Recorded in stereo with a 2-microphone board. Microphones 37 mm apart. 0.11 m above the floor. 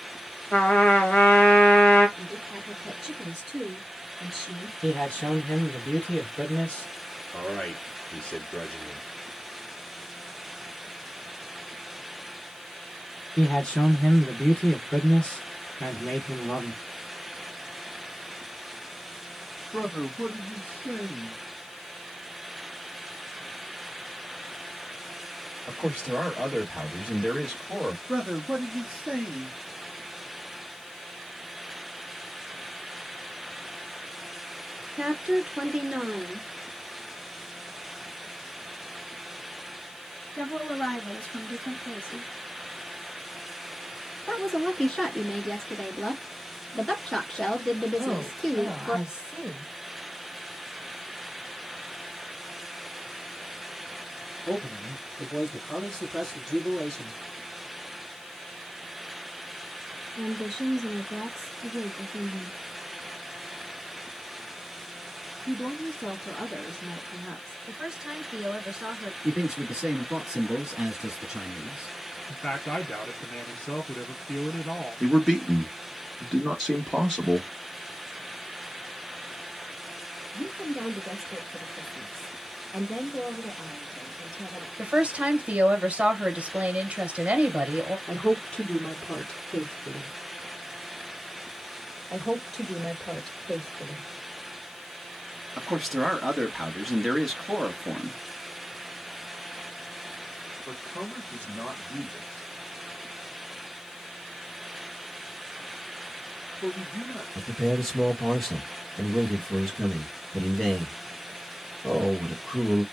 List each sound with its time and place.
0.5 s a trumpet: 40° left (ahead or behind), 1.8 m
2.2 s a woman speaking: 5° left (ahead or behind), 2.5 m
4.8 s a man speaking: 40° left (ahead or behind), 2.5 m
7.3 s a man speaking: 30° left (ahead or behind), 1.1 m
13.4 s a man speaking: 30° left (ahead or behind), 1.9 m
19.7 s a man speaking: 50° left (ahead or behind), 1.8 m
25.7 s a man speaking: 20° left (ahead or behind), 2 m
28.1 s a man speaking: centre (ahead or behind), 1.2 m
35.0 s a woman speaking: 20° right (ahead or behind), 1.1 m
40.4 s a woman speaking: 40° left (ahead or behind), 2 m
44.3 s a woman speaking: 5° left (ahead or behind), 1.5 m
48.0 s a woman speaking: 20° right (ahead or behind), 1.1 m
54.5 s a man speaking: 5° left (ahead or behind), 1.4 m
60.1 s a woman speaking: centre (ahead or behind), 1.9 m
65.4 s a woman speaking: 15° left (ahead or behind), 1.2 m
67.7 s a woman speaking: 15° right (ahead or behind), 1.1 m
69.2 s a man speaking: 15° right (ahead or behind), 1.7 m
72.3 s a man speaking: 35° left (ahead or behind), 1.6 m
75.0 s a man speaking: 10° left (ahead or behind), 1.4 m
80.3 s a woman speaking: 5° left (ahead or behind), 1.8 m
84.8 s a woman speaking: 35° right (ahead or behind), 1.5 m
88.1 s a woman speaking: 25° left (ahead or behind), 1.3 m
92.1 s a woman speaking: 10° left (ahead or behind), 1.9 m
95.6 s a man speaking: centre (ahead or behind), 1.1 m
100.7 s a man speaking: 30° left (ahead or behind), 1.7 m
107.3 s a man speaking: 5° left (ahead or behind), 2 m